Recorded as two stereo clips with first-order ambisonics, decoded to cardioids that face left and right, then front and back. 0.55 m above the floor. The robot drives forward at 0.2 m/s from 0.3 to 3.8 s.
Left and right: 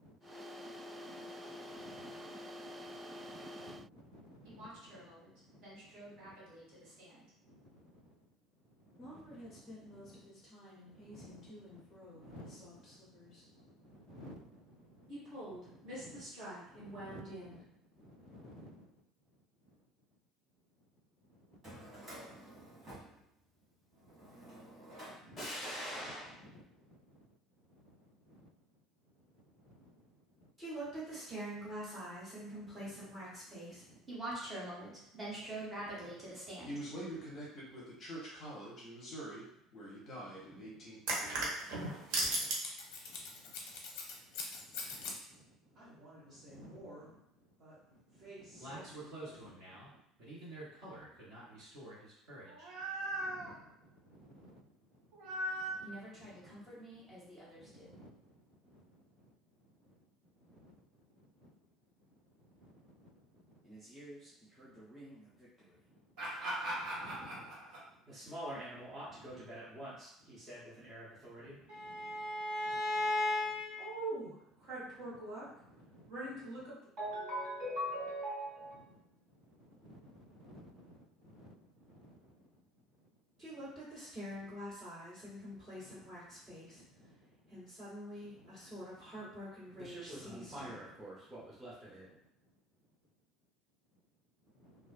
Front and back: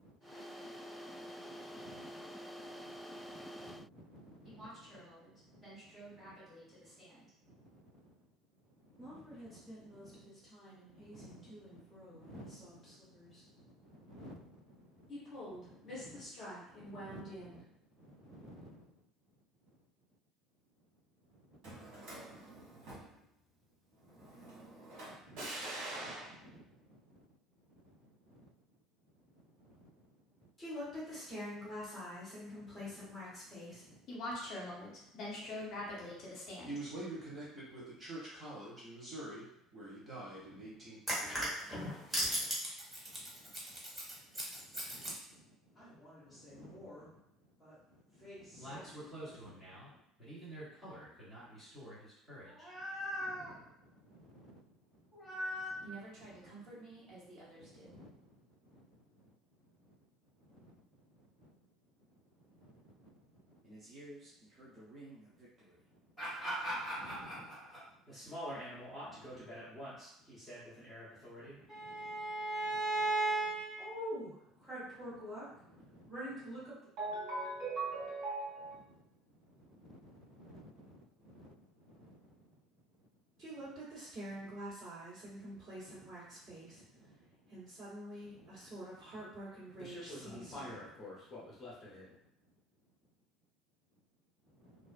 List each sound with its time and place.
4.4 s a woman speaking: 100° right, 1.5 m
9.0 s a woman speaking: 110° left, 0.6 m
15.1 s a woman speaking: 60° right, 1.0 m
21.6 s a drawer: 155° right, 1.2 m
25.4 s an explosion: 165° left, 0.9 m
30.6 s a woman speaking: 65° right, 1.0 m
34.1 s a woman speaking: 20° right, 0.8 m
36.6 s a man speaking: 125° left, 0.9 m
41.1 s crushing: 100° right, 0.8 m
42.6 s scissors: 105° left, 0.5 m
45.8 s a woman speaking: 80° right, 0.9 m
48.6 s a man speaking: 95° right, 1.9 m
52.5 s a cat meowing: 90° right, 0.6 m
55.8 s a woman speaking: 175° right, 0.8 m
63.6 s a man speaking: 165° right, 0.6 m
66.2 s laughter: 90° right, 1.7 m
68.1 s a man speaking: 90° right, 0.7 m
71.7 s a violin: 95° right, 1.3 m
73.8 s a woman speaking: 100° right, 1.7 m
77.0 s a ringtone: 155° right, 1.7 m
83.4 s a woman speaking: 150° right, 1.8 m
89.8 s a man speaking: 35° right, 0.7 m